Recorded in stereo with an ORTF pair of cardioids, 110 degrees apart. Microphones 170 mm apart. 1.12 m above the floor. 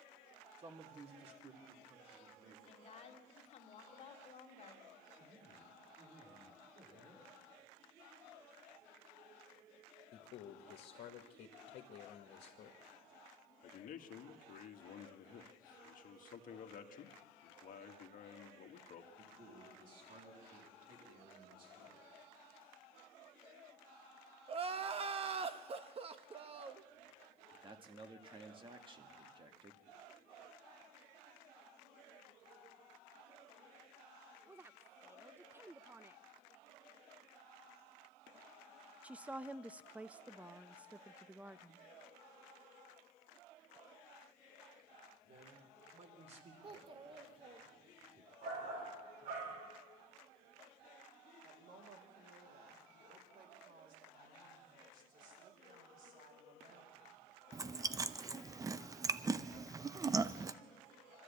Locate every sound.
0.6 s a man speaking: 40° right, 2.5 m
2.7 s a woman speaking: 40° left, 2.5 m
5.2 s a man speaking: 60° right, 10 m
10.1 s a man speaking: 65° left, 1.8 m
13.6 s a man speaking: 55° left, 1.7 m
19.2 s a man speaking: 60° right, 7 m
24.5 s crying: 35° right, 1.0 m
27.5 s a man speaking: 30° right, 1.9 m
34.5 s a woman speaking: 15° right, 0.6 m
39.0 s a woman speaking: 10° right, 0.7 m
45.2 s a man speaking: 40° right, 3 m
46.6 s a child speaking: 30° right, 2 m
48.4 s a shout: 60° right, 4 m
51.4 s a woman speaking: 60° right, 5.5 m
57.5 s chewing: 20° right, 0.6 m